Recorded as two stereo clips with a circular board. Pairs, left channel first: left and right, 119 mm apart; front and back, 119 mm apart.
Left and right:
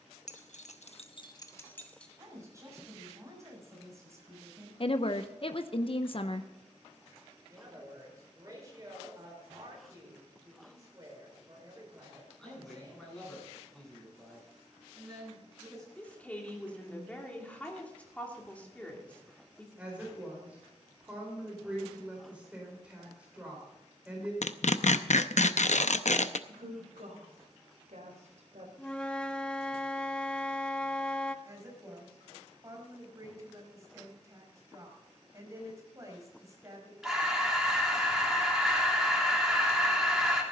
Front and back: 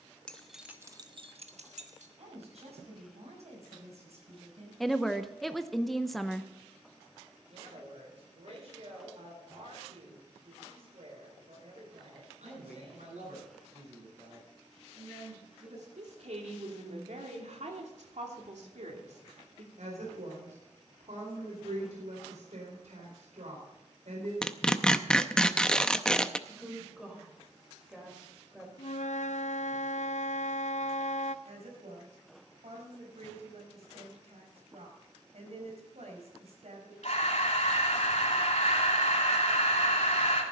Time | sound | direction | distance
0.3 | keys jangling | 80° left | 1.2 m
2.2 | a woman speaking | 155° right | 6.5 m
4.8 | a woman speaking | 85° left | 0.6 m
7.5 | a man speaking | 150° right | 5 m
12.4 | a man speaking | 175° left | 9 m
16.0 | a woman speaking | 170° left | 3 m
19.8 | a woman speaking | 170° right | 4.5 m
24.4 | tearing paper | 85° left | 0.6 m
26.5 | a woman speaking | 95° right | 4.5 m
28.8 | a flute | 10° left | 0.6 m
31.4 | a woman speaking | 155° right | 5 m
37.0 | breathing | 5° right | 2.5 m